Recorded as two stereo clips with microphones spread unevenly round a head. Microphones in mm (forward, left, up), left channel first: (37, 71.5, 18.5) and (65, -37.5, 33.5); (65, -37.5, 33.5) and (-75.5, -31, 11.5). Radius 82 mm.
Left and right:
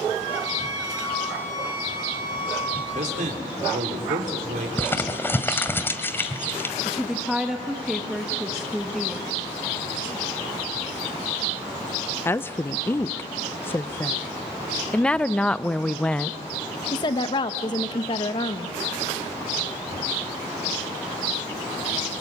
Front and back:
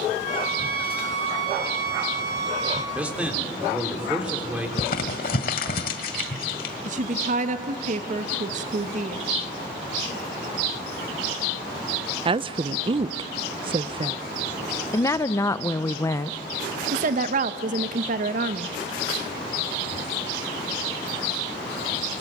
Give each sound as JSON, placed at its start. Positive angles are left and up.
{"t": 0.2, "sound": "a violin", "azimuth_deg": 170, "distance_m": 7.5}
{"t": 3.0, "sound": "a man speaking", "azimuth_deg": -100, "distance_m": 3.5}
{"t": 4.8, "sound": "crumpling", "azimuth_deg": 30, "distance_m": 1.8}
{"t": 6.8, "sound": "a woman speaking", "azimuth_deg": -165, "distance_m": 1.4}
{"t": 12.2, "sound": "a woman speaking", "azimuth_deg": 160, "distance_m": 0.5}
{"t": 14.9, "sound": "a woman speaking", "azimuth_deg": 55, "distance_m": 0.6}
{"t": 16.9, "sound": "a woman speaking", "azimuth_deg": 155, "distance_m": 0.9}